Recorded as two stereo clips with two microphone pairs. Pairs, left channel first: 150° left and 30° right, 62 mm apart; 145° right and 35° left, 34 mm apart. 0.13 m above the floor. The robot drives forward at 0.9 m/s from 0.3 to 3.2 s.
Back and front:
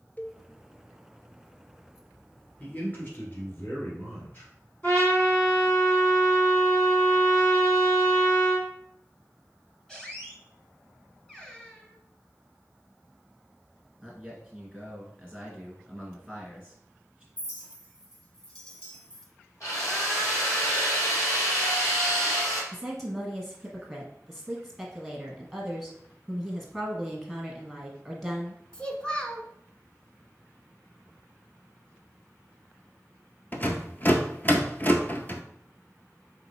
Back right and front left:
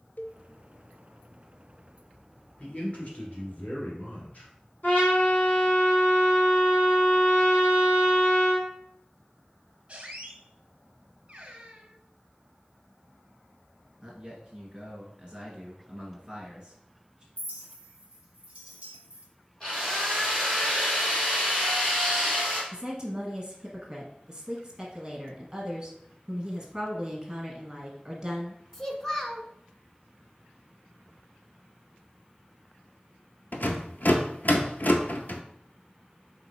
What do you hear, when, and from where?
0.2 s a cowbell: 150° right, 0.6 m; by 0.4 s 155° right, 0.7 m
2.6 s a man speaking: 160° right, 1.5 m; by 4.5 s 165° right, 1.9 m
4.8 s a trumpet: 160° right, 2 m
9.9 s a squeak: 75° left, 0.8 m
14.0 s a man speaking: 75° left, 1.6 m
17.4 s a clink: 85° left, 1.3 m
19.6 s a drill: 150° left, 2.5 m
22.7 s a woman speaking: 75° left, 1.2 m
28.7 s a child speaking: 175° left, 0.6 m
33.5 s a rattle: 155° right, 0.5 m